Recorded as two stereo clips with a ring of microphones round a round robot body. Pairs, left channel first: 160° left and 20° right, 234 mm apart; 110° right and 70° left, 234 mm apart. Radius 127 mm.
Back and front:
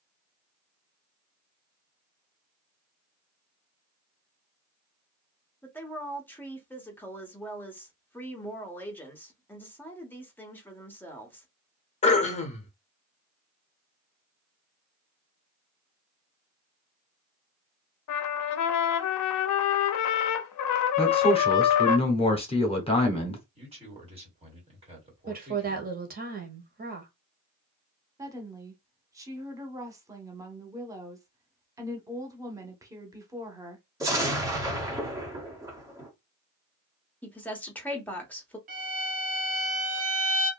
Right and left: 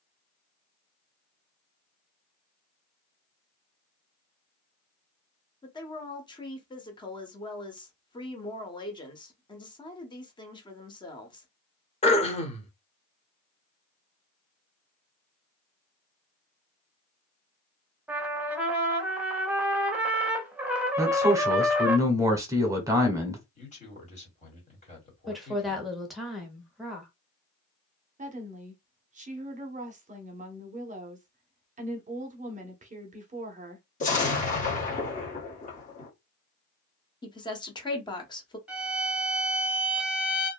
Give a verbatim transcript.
But they were all tree physical as well as free moral agents, and decided these things for themselves. That socialist would no more steal a diamond. You two are disappointed and cut a poor But for that figure. little time, Ra. Suddenly, she heard a rustling among the willows, and an old woman appeared before her. He possessed a trade box full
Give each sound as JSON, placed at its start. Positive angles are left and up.
{"t": 5.6, "sound": "a woman speaking", "azimuth_deg": -135, "distance_m": 0.8}
{"t": 12.0, "sound": "throat clearing", "azimuth_deg": -160, "distance_m": 0.8}
{"t": 18.1, "sound": "a trumpet", "azimuth_deg": 150, "distance_m": 0.5}
{"t": 21.0, "sound": "a man speaking", "azimuth_deg": 130, "distance_m": 1.1}
{"t": 23.6, "sound": "a man speaking", "azimuth_deg": -70, "distance_m": 1.9}
{"t": 25.3, "sound": "a woman speaking", "azimuth_deg": -25, "distance_m": 1.1}
{"t": 28.2, "sound": "a woman speaking", "azimuth_deg": 45, "distance_m": 0.9}
{"t": 34.0, "sound": "an explosion", "azimuth_deg": -90, "distance_m": 1.5}
{"t": 37.2, "sound": "a woman speaking", "azimuth_deg": -130, "distance_m": 0.9}
{"t": 38.7, "sound": "a violin", "azimuth_deg": -15, "distance_m": 0.9}